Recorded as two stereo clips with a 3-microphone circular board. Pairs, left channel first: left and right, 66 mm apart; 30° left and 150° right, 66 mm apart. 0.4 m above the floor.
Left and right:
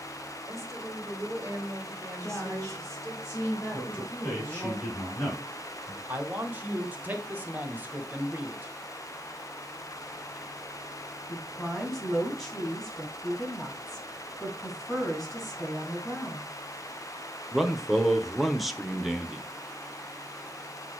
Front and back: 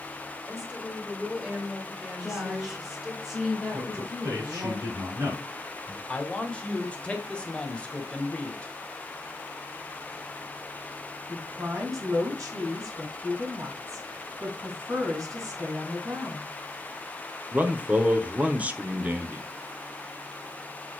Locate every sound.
0.5 s a woman speaking: 65° right, 2 m
2.2 s a woman speaking: 135° left, 2.5 m
3.7 s a man speaking: 160° left, 3 m
6.1 s a man speaking: 40° right, 1.3 m
11.3 s a woman speaking: 175° left, 3 m
17.5 s a man speaking: 175° right, 0.8 m